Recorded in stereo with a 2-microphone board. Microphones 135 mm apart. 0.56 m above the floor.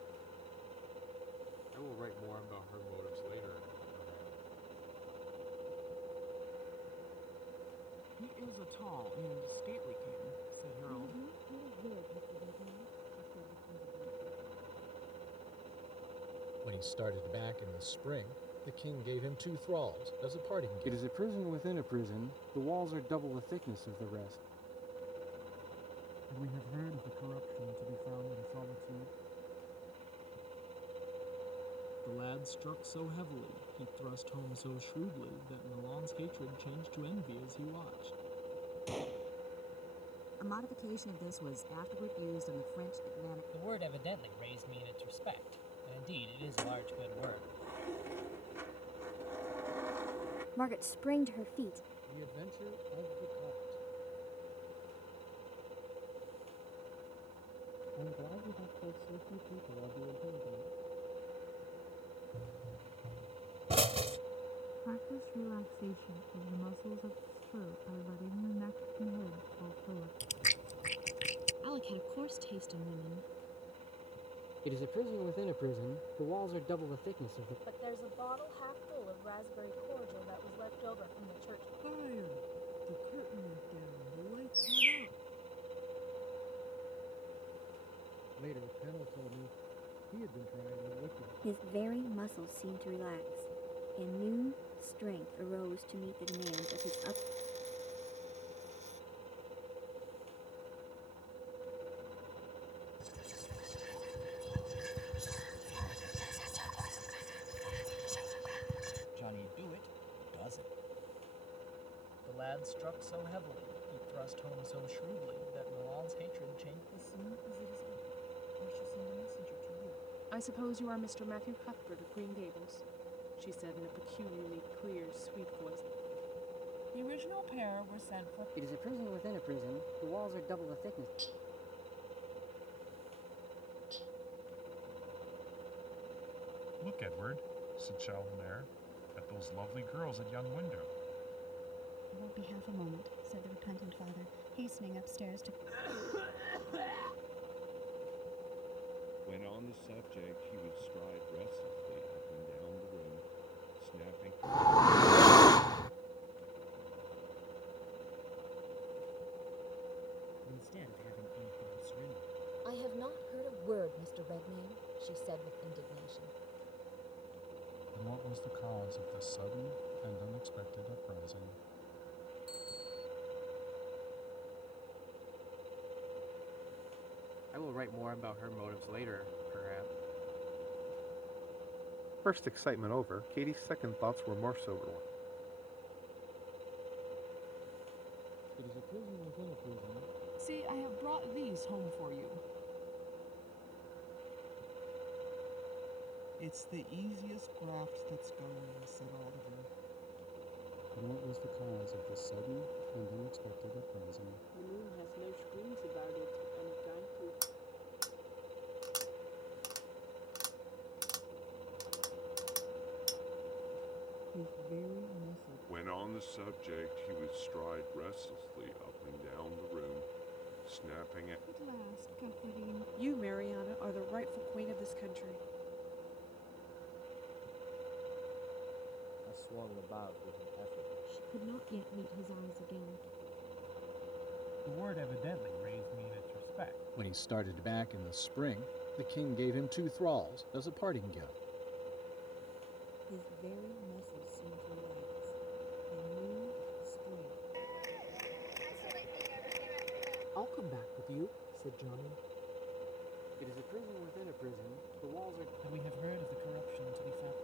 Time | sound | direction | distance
1.7 | a man speaking | 25° left (ahead or behind) | ?
8.2 | a woman speaking | 15° left (ahead or behind) | ?
10.9 | a woman speaking | 70° right (ahead or behind) | ?
16.6 | a man speaking | 40° right (ahead or behind) | ?
20.9 | a man speaking | 30° right (ahead or behind) | ?
26.3 | a man speaking | 20° right (ahead or behind) | ?
32.0 | a man speaking | 50° left (ahead or behind) | ?
38.9 | a gunshot | centre (ahead or behind) | ?
40.4 | a woman speaking | 25° left (ahead or behind) | ?
43.5 | a man speaking | 60° left (ahead or behind) | ?
46.4 | keys jangling | 20° right (ahead or behind) | ?
50.6 | a woman speaking | 20° left (ahead or behind) | ?
52.1 | a man speaking | 30° right (ahead or behind) | ?
58.0 | a man speaking | 85° left | ?
62.3 | a pop | 55° right (ahead or behind) | ?
64.8 | a woman speaking | 15° left (ahead or behind) | ?
70.2 | chewing | 70° left (ahead or behind) | ?
71.6 | a woman speaking | 50° right (ahead or behind) | ?
74.7 | a man speaking | 50° left (ahead or behind) | ?
77.7 | a woman speaking | 45° left (ahead or behind) | ?
81.8 | a woman speaking | 80° right | ?
84.5 | a bird | 10° left (ahead or behind) | ?
88.4 | a man speaking | 5° right (ahead or behind) | ?
91.4 | a woman speaking | 15° left (ahead or behind) | ?
96.3 | a dropped coin | 65° right (ahead or behind) | ?
103.0 | whispering | 5° right (ahead or behind) | ?
109.2 | a man speaking | 60° left (ahead or behind) | ?
112.3 | a man speaking | 5° right (ahead or behind) | ?
116.9 | a woman speaking | 70° left (ahead or behind) | ?
120.3 | a woman speaking | centre (ahead or behind) | ?
126.9 | a woman speaking | 80° right | ?
128.6 | a man speaking | 25° right (ahead or behind) | ?
131.2 | dishes clattering | 85° right | ?
136.8 | a man speaking | 10° left (ahead or behind) | ?
142.1 | a woman speaking | 75° right (ahead or behind) | ?
145.7 | a cough | 30° right (ahead or behind) | ?
149.3 | a man speaking | 5° left (ahead or behind) | ?
154.4 | a whoosh | 30° left (ahead or behind) | ?
160.4 | a man speaking | 65° left (ahead or behind) | ?
162.7 | a woman speaking | 35° right (ahead or behind) | ?
167.9 | a man speaking | 45° left (ahead or behind) | ?
172.5 | a bicycle bell | 30° left (ahead or behind) | ?
177.5 | a man speaking | 15° right (ahead or behind) | ?
182.2 | a man speaking | 15° right (ahead or behind) | ?
188.6 | a man speaking | 30° right (ahead or behind) | ?
190.4 | a woman speaking | 65° right (ahead or behind) | ?
196.4 | a woman speaking | 65° right (ahead or behind) | ?
200.9 | a man speaking | 45° left (ahead or behind) | ?
204.5 | a woman speaking | 50° left (ahead or behind) | ?
207.4 | cutlery clinking | 30° right (ahead or behind) | ?
214.3 | a woman speaking | 85° right | ?
215.7 | a man speaking | 5° right (ahead or behind) | ?
221.5 | a woman speaking | 80° right | ?
223.0 | a woman speaking | 5° left (ahead or behind) | ?
229.3 | a man speaking | 25° left (ahead or behind) | ?
231.1 | a woman speaking | 55° left (ahead or behind) | ?
234.7 | a man speaking | 15° left (ahead or behind) | ?
237.0 | a man speaking | 30° left (ahead or behind) | ?
243.1 | a woman speaking | 50° left (ahead or behind) | ?
247.5 | a clap | 25° right (ahead or behind) | ?
250.3 | a woman speaking | 30° left (ahead or behind) | ?
253.4 | a man speaking | 25° right (ahead or behind) | ?
255.6 | a man speaking | 75° right (ahead or behind) | ?